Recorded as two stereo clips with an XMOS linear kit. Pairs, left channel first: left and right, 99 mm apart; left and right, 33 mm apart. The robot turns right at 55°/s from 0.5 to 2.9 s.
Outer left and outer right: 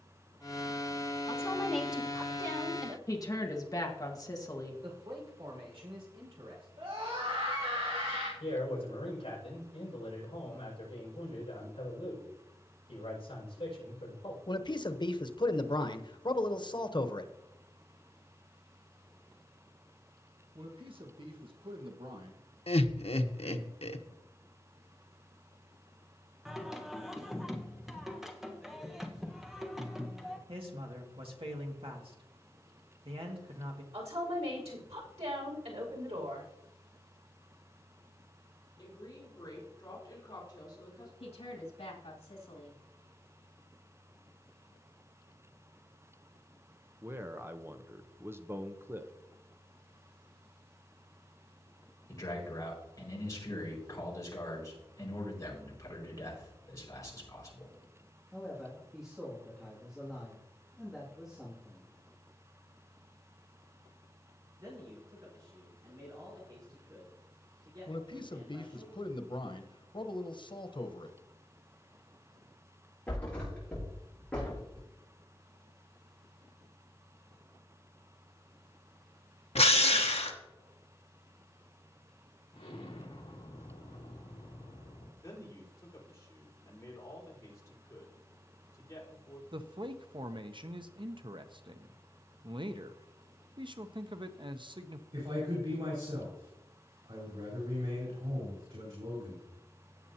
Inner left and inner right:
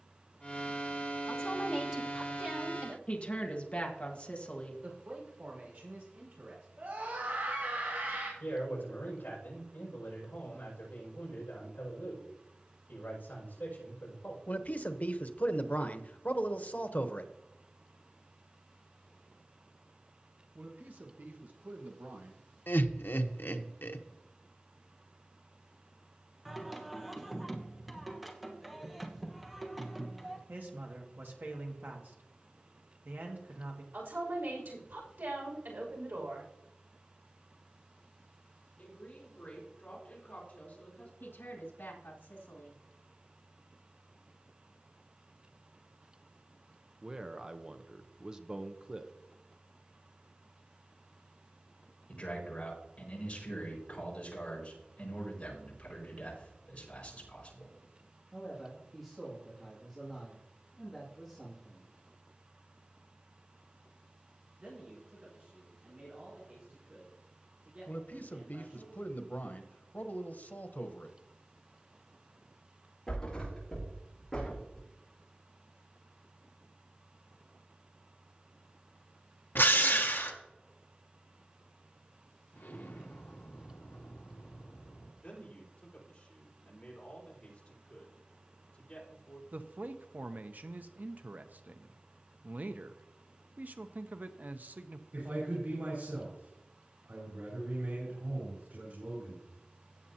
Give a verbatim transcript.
I'll tell my mate to pipe down and He turned his back on Sicily. The flake formation is interesting. Here was a Marine captain invalided home after being wounded on Peleliu. He writes science fiction for the pulp. When a piece of beef is put in the brine, rub a little salt over it. When a piece of beef is put in the brine... His mother was failing fast. The end could not be... I'll tell my maid to pop down and open the door. In green grape dropped in cocktails of the custom. He turned his back on Sicily. Where, I wondered, was Bone Cliff? He dragged her out, and in his fury called his guards and ordered them to put her to death as fast as possible. However, he saw that I was alive, and that was something. Then the youth took up the sheet and made all the haste he could to get... When a piece of beef is put in the brine, rub a little salt over it. Then the youth took up the shoe and made all the haste he could to get before... The flake formation is interesting. Later, we shall think of it as significant. If I could be myself, I would rather remain at home with Judge Logan.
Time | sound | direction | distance
1.3 | a woman speaking | 150° left | 1.2 m
3.1 | a woman speaking | 35° left (ahead or behind) | 1.7 m
4.8 | a man speaking | 60° right (ahead or behind) | 5 m
6.8 | a scream | 85° right | 3.5 m
8.4 | a man speaking | 60° left (ahead or behind) | 6.5 m
14.5 | a man speaking | 45° left (ahead or behind) | 0.9 m
20.6 | a man speaking | 55° right (ahead or behind) | 1.4 m
22.7 | laughter | 75° left (ahead or behind) | 1.1 m
26.4 | singing | 5° right (ahead or behind) | 1.2 m
30.5 | a man speaking | 60° right (ahead or behind) | 2 m
33.9 | a woman speaking | 85° right | 6 m
38.8 | a woman speaking | 45° left (ahead or behind) | 3.5 m
41.2 | a woman speaking | 85° left | 2.5 m
47.0 | a man speaking | 25° right (ahead or behind) | 0.8 m
52.1 | a man speaking | 30° left (ahead or behind) | 5 m
58.3 | a man speaking | 5° right (ahead or behind) | 2.5 m
64.6 | a man speaking | 40° right (ahead or behind) | 4.5 m
67.9 | a man speaking | 50° left (ahead or behind) | 1.0 m
73.1 | a thud | 10° left (ahead or behind) | 6.5 m
79.5 | a drill | 80° left | 1.1 m
82.5 | an explosion | 70° left (ahead or behind) | 2 m
85.2 | a man speaking | 30° left (ahead or behind) | 4.5 m
89.5 | a man speaking | 50° right (ahead or behind) | 0.6 m
95.1 | a man speaking | 65° right (ahead or behind) | 4 m